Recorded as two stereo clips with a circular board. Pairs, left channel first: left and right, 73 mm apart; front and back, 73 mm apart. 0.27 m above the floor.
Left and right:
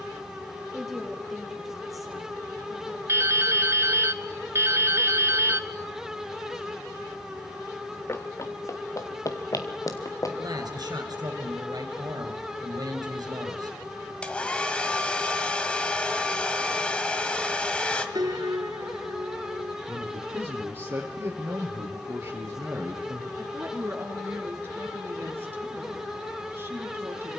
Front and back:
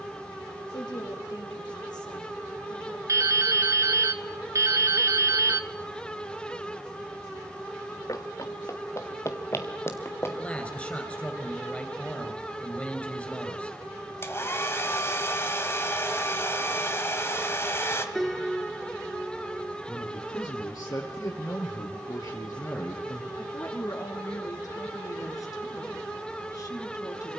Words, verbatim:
Last, a shot struck him in the right arm and went into his lungs. One of the prisoners said he had known her before she was married. And I thought you were all married. Nobody was told. She reported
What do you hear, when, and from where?
0.7 s a woman speaking: straight ahead, 7 m
3.1 s dripping: 140° right, 1.0 m
8.1 s running footsteps: 35° left, 1.4 m; by 10.4 s 55° left, 3 m
10.3 s a man speaking: 70° right, 4 m
14.2 s a hair dryer: 25° left, 1.8 m
18.1 s a piano: 85° right, 1.1 m
19.9 s a man speaking: 30° right, 5 m
23.4 s a woman speaking: 30° right, 4 m